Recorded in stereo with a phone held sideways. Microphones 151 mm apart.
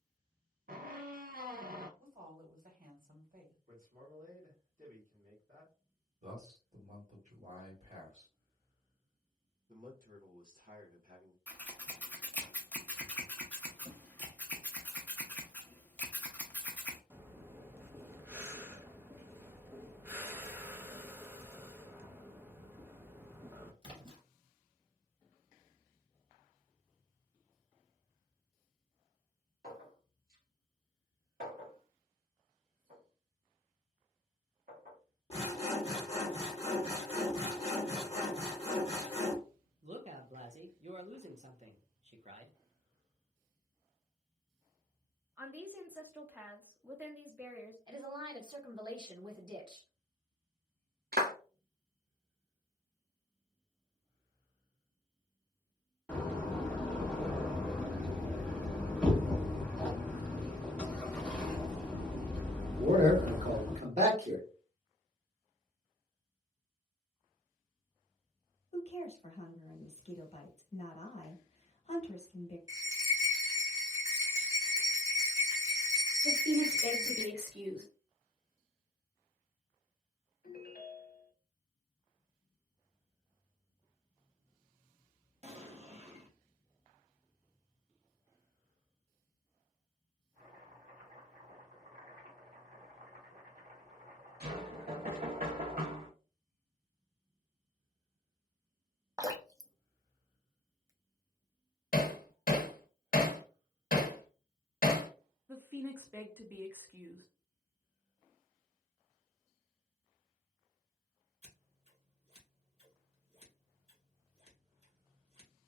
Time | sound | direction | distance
0.7 | a squeak | 65° right (ahead or behind) | 0.5 m
2.0 | a woman speaking | 65° right (ahead or behind) | 1.9 m
3.7 | a man speaking | 55° right (ahead or behind) | 1.4 m
6.2 | a man speaking | 55° right (ahead or behind) | 1.7 m
9.7 | a man speaking | 55° right (ahead or behind) | 1.2 m
11.5 | scissors | 10° left (ahead or behind) | 0.7 m
17.1 | breathing | 15° right (ahead or behind) | 0.5 m
23.8 | a splash | 35° right (ahead or behind) | 1.2 m
29.6 | a clink | 65° right (ahead or behind) | 1.6 m
35.3 | sawing | 40° left (ahead or behind) | 1.0 m
39.8 | a woman speaking | 45° right (ahead or behind) | 0.6 m
45.4 | a woman speaking | 10° right (ahead or behind) | 0.7 m
47.9 | a woman speaking | 30° right (ahead or behind) | 0.8 m
51.1 | a clap | 75° right (ahead or behind) | 0.7 m
56.1 | a door slam | 5° left (ahead or behind) | 0.8 m
62.8 | a man speaking | 50° right (ahead or behind) | 1.4 m
68.7 | a woman speaking | 45° left (ahead or behind) | 1.0 m
72.7 | a bell | 25° right (ahead or behind) | 1.1 m
76.2 | a woman speaking | 80° right | 1.6 m
80.4 | a ringtone | 65° left (ahead or behind) | 0.8 m
85.4 | an explosion | 40° right (ahead or behind) | 0.7 m
90.4 | chopping | 65° right (ahead or behind) | 1.9 m
94.4 | knocking | 75° right (ahead or behind) | 1.4 m
99.2 | dripping | 20° right (ahead or behind) | 0.6 m
101.9 | hammering | 65° left (ahead or behind) | 0.7 m
105.5 | a woman speaking | 10° right (ahead or behind) | 0.8 m
111.4 | scissors | 45° right (ahead or behind) | 1.3 m